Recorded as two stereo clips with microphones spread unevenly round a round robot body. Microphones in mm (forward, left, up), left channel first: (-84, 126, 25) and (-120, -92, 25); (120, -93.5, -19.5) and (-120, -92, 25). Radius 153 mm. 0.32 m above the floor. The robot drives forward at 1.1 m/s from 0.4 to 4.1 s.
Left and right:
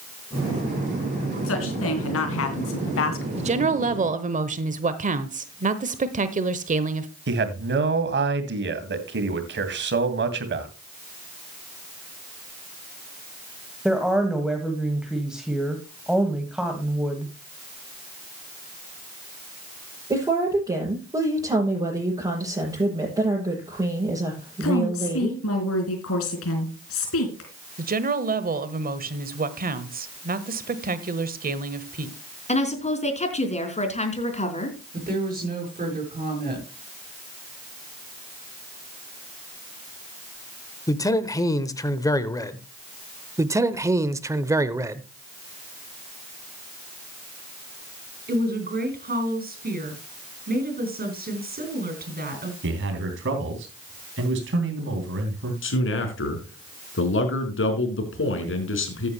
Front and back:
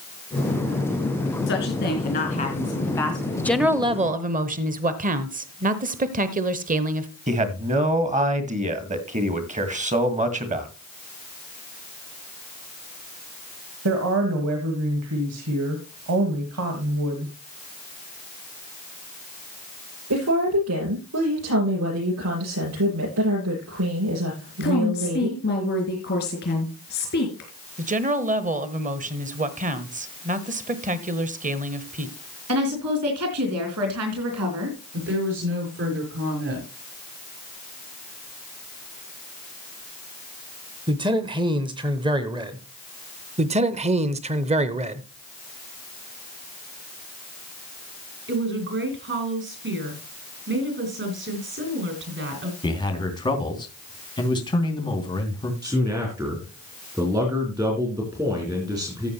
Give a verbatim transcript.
Such a thing cannot happen in basketball. The general level of emotion is what counts, not the spectacular scaling of... He had no idea that Kitty would care so much about him. There are no evergreen trees here, only cottonwood. Before I begin, will you tell me whether you condescend to admit that our good queen is a Come, real lady? Speak, my worthy Corsican, speak. The general level of emotion is what counts, not the spectacular scaling of peak. And I suppose they kept you there for a time to recover? But there was no further comment. Lieutenant Haynes turned very red. Lieutenant Haynes turned very red. It was a great hollow sphere, made of a substance similar to that of... She had her troubles, and was turning them over in her... Soon after, the lugger doubled the point and disappeared.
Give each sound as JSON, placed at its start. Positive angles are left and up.
{"t": 1.5, "sound": "a woman speaking", "azimuth_deg": 50, "distance_m": 3.5}
{"t": 3.4, "sound": "a woman speaking", "azimuth_deg": -55, "distance_m": 1.0}
{"t": 7.3, "sound": "a man speaking", "azimuth_deg": -120, "distance_m": 2.0}
{"t": 13.8, "sound": "a woman speaking", "azimuth_deg": 175, "distance_m": 2.0}
{"t": 20.1, "sound": "a woman speaking", "azimuth_deg": -170, "distance_m": 8.5}
{"t": 24.6, "sound": "a woman speaking", "azimuth_deg": 55, "distance_m": 3.5}
{"t": 27.8, "sound": "a woman speaking", "azimuth_deg": -125, "distance_m": 1.4}
{"t": 32.5, "sound": "a woman speaking", "azimuth_deg": 140, "distance_m": 4.0}
{"t": 34.9, "sound": "a woman speaking", "azimuth_deg": -155, "distance_m": 6.5}
{"t": 40.9, "sound": "a man speaking", "azimuth_deg": 115, "distance_m": 1.0}
{"t": 43.4, "sound": "a man speaking", "azimuth_deg": -145, "distance_m": 0.8}
{"t": 48.3, "sound": "a woman speaking", "azimuth_deg": -145, "distance_m": 6.0}
{"t": 52.6, "sound": "a man speaking", "azimuth_deg": -65, "distance_m": 3.0}
{"t": 55.6, "sound": "a man speaking", "azimuth_deg": 100, "distance_m": 4.0}